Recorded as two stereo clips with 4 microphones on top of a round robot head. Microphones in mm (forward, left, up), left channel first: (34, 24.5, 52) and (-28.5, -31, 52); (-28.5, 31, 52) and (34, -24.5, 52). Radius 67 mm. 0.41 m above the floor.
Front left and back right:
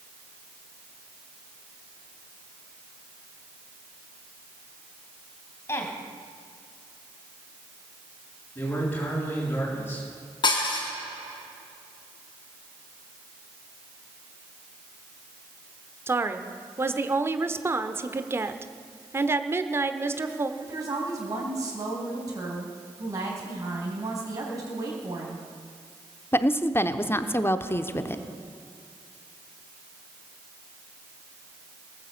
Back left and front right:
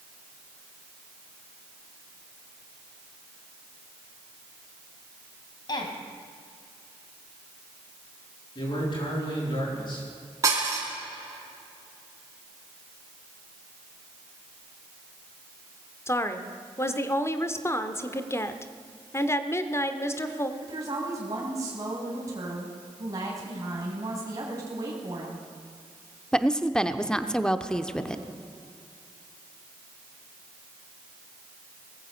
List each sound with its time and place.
5.7 s a woman speaking: 105° left, 3 m
8.6 s a man speaking: 110° left, 7.5 m
10.4 s dishes clattering: 10° left, 4 m
16.1 s a woman speaking: 175° left, 1.0 m
20.6 s a woman speaking: 90° right, 3.5 m
26.3 s a woman speaking: 65° left, 0.8 m